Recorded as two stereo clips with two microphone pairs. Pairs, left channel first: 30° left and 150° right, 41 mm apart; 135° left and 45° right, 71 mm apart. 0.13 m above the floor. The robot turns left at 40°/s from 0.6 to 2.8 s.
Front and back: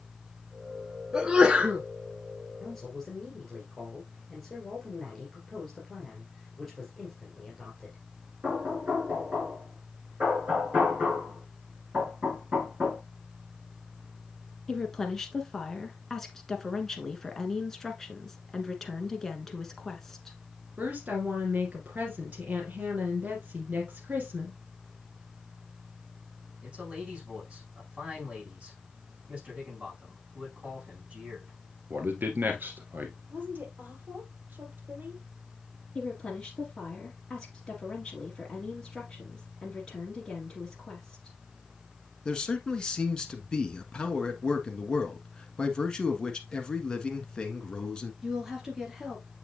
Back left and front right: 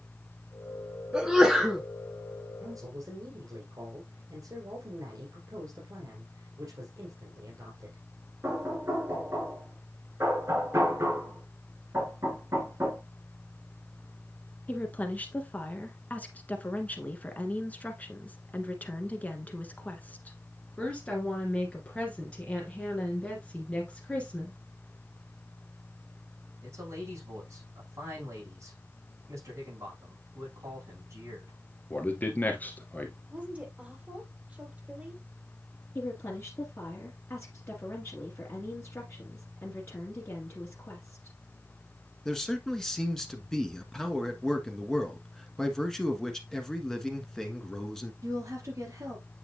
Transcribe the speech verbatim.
Council was immediately called, and Sir Walter Raleigh proposed a plan, which was instantly adopted. He replenished the fire, asked deferentially for any instructions, and returned again to his quest. First, I want to make a present to Aunt Hannah and Betsy next Christmas. It's a lady's voice, a fine lady's. Mister Higginbotham, who had called him, jeered. What is it next? I... Wasn't it awful? Choked Billy. He replenished the fire, asked deferentially for any instructions, and returned again to his quest. There certainly seems to be a power at work in the world, by virtue of which every living thing grows and... You will have to get help.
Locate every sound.
1.1 s a sneeze: 110° right, 1.1 m; by 1.8 s 140° right, 1.1 m
2.6 s a man speaking: 50° right, 2.5 m; by 8.0 s 55° right, 2.5 m
8.4 s knocking: 100° right, 5 m
14.7 s a woman speaking: 95° left, 1.2 m
20.8 s a woman speaking: 160° right, 2.0 m
26.6 s a man speaking: 90° right, 6.5 m
31.9 s a man speaking: 170° right, 1.6 m
33.3 s a woman speaking: 115° right, 3 m
36.0 s a woman speaking: 90° left, 1.9 m
42.2 s a man speaking: 65° left, 1.1 m
48.2 s a woman speaking: 70° right, 2.5 m